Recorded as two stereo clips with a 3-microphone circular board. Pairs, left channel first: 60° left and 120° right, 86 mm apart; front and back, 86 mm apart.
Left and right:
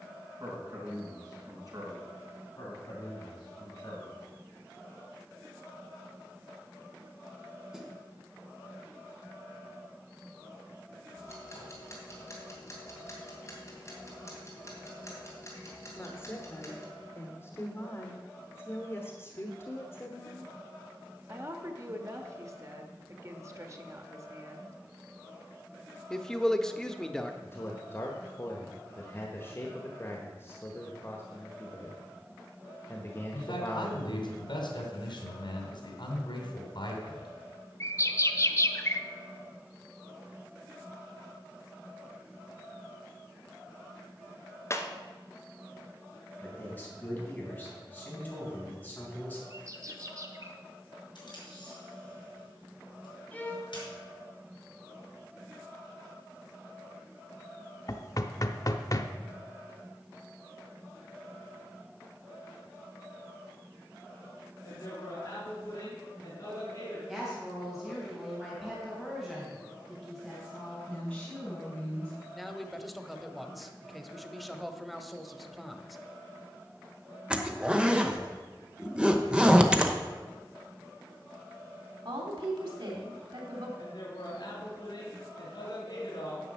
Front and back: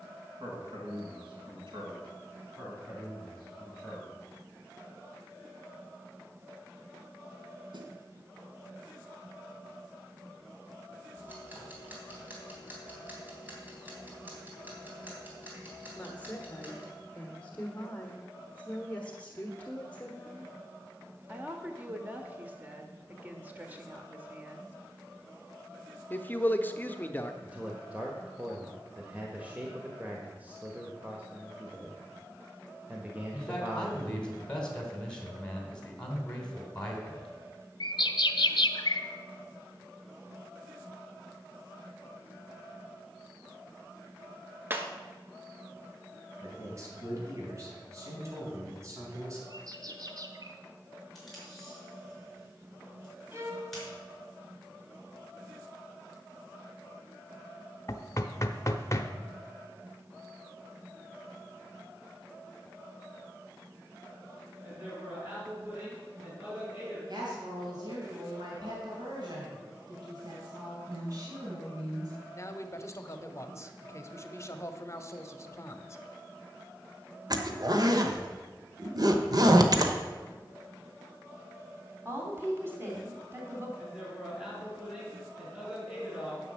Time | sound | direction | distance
0.4 | a man speaking | 165° right | 4 m
2.6 | a man speaking | 105° left | 5.5 m
7.7 | a snare drum | 160° left | 1.7 m
11.2 | ticking | 115° left | 2.5 m
15.8 | a woman speaking | 55° left | 1.3 m
21.3 | a woman speaking | 125° right | 1.2 m
26.1 | a man speaking | 10° right | 0.8 m
27.4 | a man speaking | 115° left | 1.2 m
33.3 | a man speaking | 80° left | 2.5 m
37.8 | a bird | 15° left | 0.7 m
44.7 | breaking glass | 120° left | 1.0 m
46.4 | a man speaking | 130° left | 4 m
49.5 | a bird | 155° right | 1.1 m
51.1 | tape being pulled | 90° left | 5.5 m
53.3 | a violin | 130° left | 1.6 m
57.9 | knocking | 40° left | 0.8 m
64.6 | a man speaking | 120° left | 5 m
67.1 | a woman speaking | 155° left | 3 m
70.9 | a woman speaking | 135° left | 4.5 m
72.3 | a man speaking | 30° right | 1.0 m
77.3 | a zipper | 165° left | 1.0 m
82.0 | a woman speaking | 120° right | 3 m
83.8 | a man speaking | 100° left | 4 m